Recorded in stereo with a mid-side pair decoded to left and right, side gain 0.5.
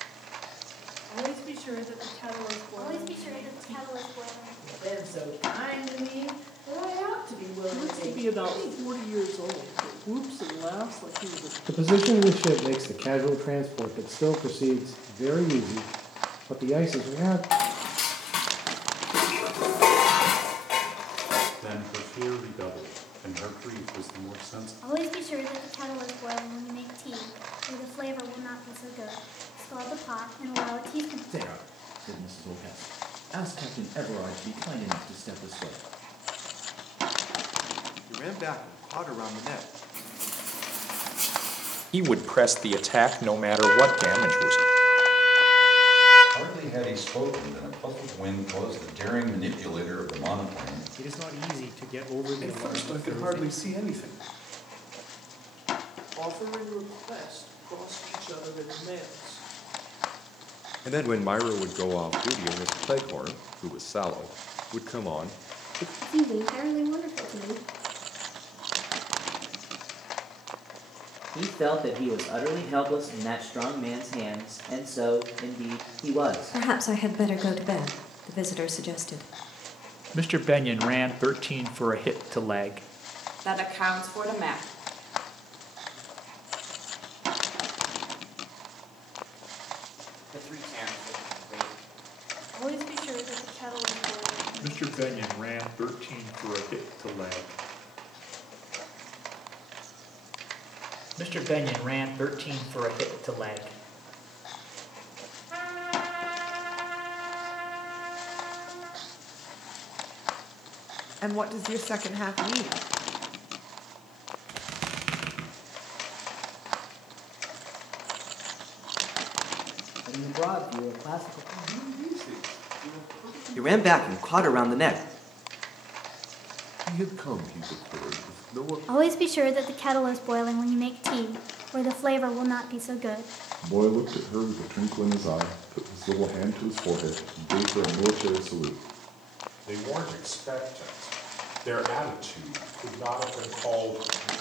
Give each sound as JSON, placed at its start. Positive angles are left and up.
{"t": 1.1, "sound": "a woman speaking", "azimuth_deg": -50, "distance_m": 3.5}
{"t": 2.8, "sound": "a woman speaking", "azimuth_deg": -25, "distance_m": 4.5}
{"t": 4.6, "sound": "a woman speaking", "azimuth_deg": -60, "distance_m": 5.0}
{"t": 7.7, "sound": "a woman speaking", "azimuth_deg": -15, "distance_m": 1.7}
{"t": 11.7, "sound": "a man speaking", "azimuth_deg": -20, "distance_m": 1.0}
{"t": 17.5, "sound": "dishes clattering", "azimuth_deg": 65, "distance_m": 0.7}
{"t": 21.6, "sound": "a man speaking", "azimuth_deg": -50, "distance_m": 3.5}
{"t": 24.8, "sound": "a woman speaking", "azimuth_deg": 20, "distance_m": 2.5}
{"t": 31.3, "sound": "a man speaking", "azimuth_deg": -45, "distance_m": 1.0}
{"t": 38.1, "sound": "a man speaking", "azimuth_deg": 50, "distance_m": 1.3}
{"t": 39.9, "sound": "footsteps", "azimuth_deg": -10, "distance_m": 4.5}
{"t": 41.9, "sound": "a man speaking", "azimuth_deg": -35, "distance_m": 0.7}
{"t": 43.6, "sound": "a trumpet", "azimuth_deg": -5, "distance_m": 2.0}
{"t": 46.3, "sound": "a man speaking", "azimuth_deg": -30, "distance_m": 6.0}
{"t": 51.0, "sound": "a man speaking", "azimuth_deg": 20, "distance_m": 1.0}
{"t": 52.4, "sound": "a man speaking", "azimuth_deg": -15, "distance_m": 3.0}
{"t": 56.1, "sound": "a woman speaking", "azimuth_deg": -60, "distance_m": 3.5}
{"t": 60.9, "sound": "a man speaking", "azimuth_deg": 25, "distance_m": 0.8}
{"t": 66.0, "sound": "a woman speaking", "azimuth_deg": -25, "distance_m": 2.5}
{"t": 71.3, "sound": "a man speaking", "azimuth_deg": -15, "distance_m": 1.3}
{"t": 76.5, "sound": "a woman speaking", "azimuth_deg": 50, "distance_m": 1.3}
{"t": 80.1, "sound": "a man speaking", "azimuth_deg": -15, "distance_m": 0.8}
{"t": 83.5, "sound": "a woman speaking", "azimuth_deg": -55, "distance_m": 2.0}
{"t": 90.3, "sound": "a man speaking", "azimuth_deg": -25, "distance_m": 3.0}
{"t": 92.5, "sound": "a woman speaking", "azimuth_deg": -15, "distance_m": 2.5}
{"t": 94.6, "sound": "a man speaking", "azimuth_deg": 45, "distance_m": 1.8}
{"t": 101.2, "sound": "a man speaking", "azimuth_deg": -25, "distance_m": 2.5}
{"t": 105.5, "sound": "a trumpet", "azimuth_deg": -40, "distance_m": 4.5}
{"t": 111.2, "sound": "a woman speaking", "azimuth_deg": 10, "distance_m": 1.1}
{"t": 114.5, "sound": "a squeak", "azimuth_deg": -65, "distance_m": 0.7}
{"t": 120.1, "sound": "a man speaking", "azimuth_deg": 65, "distance_m": 1.3}
{"t": 121.5, "sound": "a man speaking", "azimuth_deg": -60, "distance_m": 2.0}
{"t": 123.6, "sound": "a man speaking", "azimuth_deg": -5, "distance_m": 1.1}
{"t": 126.9, "sound": "a man speaking", "azimuth_deg": -40, "distance_m": 1.2}
{"t": 128.9, "sound": "a woman speaking", "azimuth_deg": -30, "distance_m": 0.9}
{"t": 133.6, "sound": "a man speaking", "azimuth_deg": -70, "distance_m": 0.9}
{"t": 139.7, "sound": "a man speaking", "azimuth_deg": -25, "distance_m": 4.5}